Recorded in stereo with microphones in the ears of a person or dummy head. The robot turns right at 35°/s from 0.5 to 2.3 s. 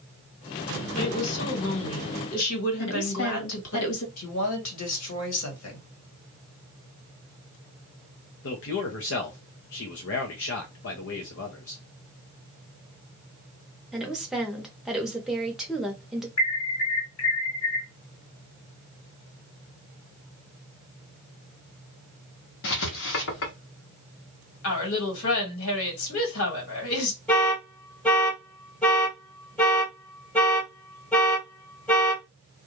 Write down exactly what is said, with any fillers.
But it was so lonely that she would have been glad to play. That it was a- she wanted to destroy something. Though pure herself, she was roundly shocked by the ways of others. And it was found that it was a fairy tulip into... Our little friend Harriet Smith, however, is...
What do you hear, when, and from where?
0.9 s a woman speaking: 45° left, 1.6 m; by 3.8 s 95° left, 1.6 m
2.8 s a woman speaking: 80° left, 0.9 m
4.2 s a woman speaking: 80° left, 1.5 m
8.4 s a man speaking: 65° left (ahead or behind), 0.7 m
13.9 s a woman speaking: 5° right (ahead or behind), 0.8 m
16.4 s an alarm: 75° left (ahead or behind), 1.5 m
22.6 s writing: 70° left (ahead or behind), 1.2 m
24.6 s a woman speaking: 85° left, 1.6 m
27.3 s an alarm: 5° left (ahead or behind), 1.1 m